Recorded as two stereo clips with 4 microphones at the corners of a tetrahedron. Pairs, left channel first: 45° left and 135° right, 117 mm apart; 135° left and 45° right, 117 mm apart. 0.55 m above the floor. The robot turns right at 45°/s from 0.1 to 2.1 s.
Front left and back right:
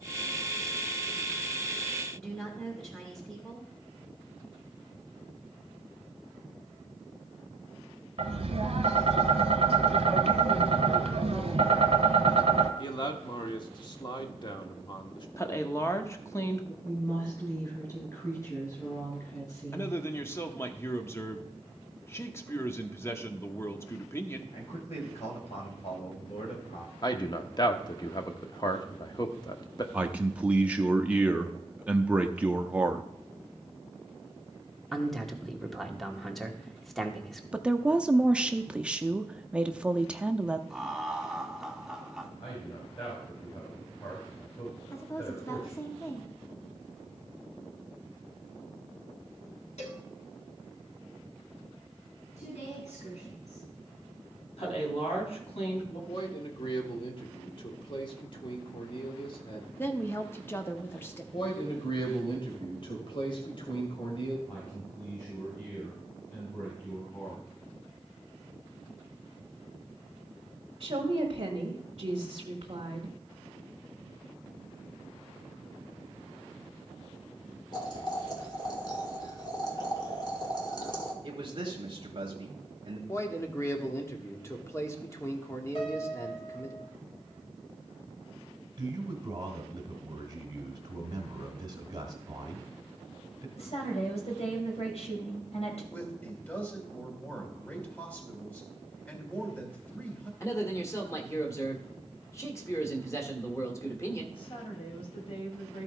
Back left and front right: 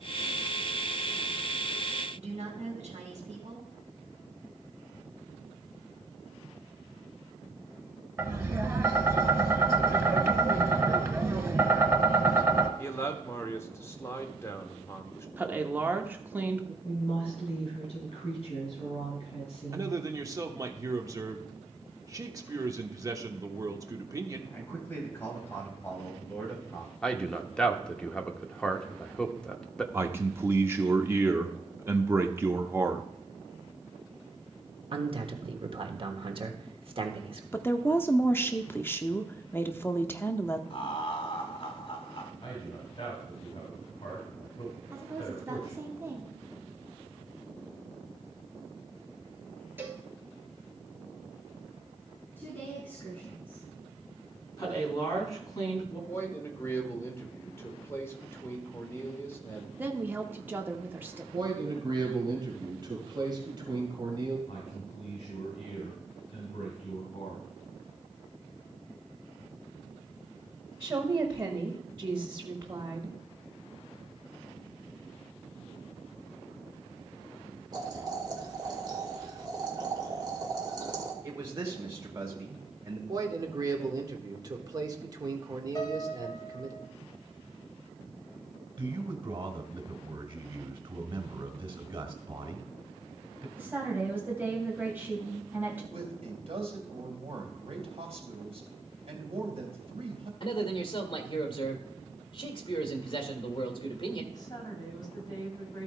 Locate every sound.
2.1 s a woman speaking: 25° right, 2.5 m
8.2 s tapping: 110° right, 1.1 m
12.8 s a man speaking: 75° left, 1.1 m
15.4 s a woman speaking: 10° left, 0.9 m
16.8 s a woman speaking: 105° left, 5.5 m
19.7 s a man speaking: 10° right, 1.0 m
24.5 s a man speaking: 60° left, 4 m
27.0 s a man speaking: 55° left, 0.9 m
29.9 s a man speaking: 70° right, 0.7 m
34.9 s a man speaking: 40° right, 1.2 m
37.5 s a woman speaking: 155° left, 0.6 m
40.7 s laughter: 140° left, 1.3 m
42.4 s a man speaking: 90° left, 3.5 m
44.9 s a woman speaking: straight ahead, 1.2 m
49.8 s a cowbell: 25° left, 3 m
52.4 s a woman speaking: 60° left, 5 m
54.6 s a woman speaking: 75° left, 4 m
56.1 s a man speaking: 70° left, 1.8 m
59.8 s a woman speaking: 5° left, 0.8 m
61.3 s a man speaking: 5° left, 2 m
64.5 s a man speaking: 100° left, 4 m
70.8 s a woman speaking: 100° right, 1.4 m
77.7 s boiling: straight ahead, 1.8 m
81.2 s a man speaking: 105° right, 1.3 m
83.1 s a man speaking: 10° right, 1.4 m
85.8 s a piano: 80° left, 2 m
88.8 s a man speaking: 85° right, 1.9 m
93.6 s a woman speaking: 25° left, 3 m
95.9 s a man speaking: 30° right, 2.5 m
100.4 s a man speaking: 105° left, 1.8 m
104.3 s a woman speaking: 80° left, 3 m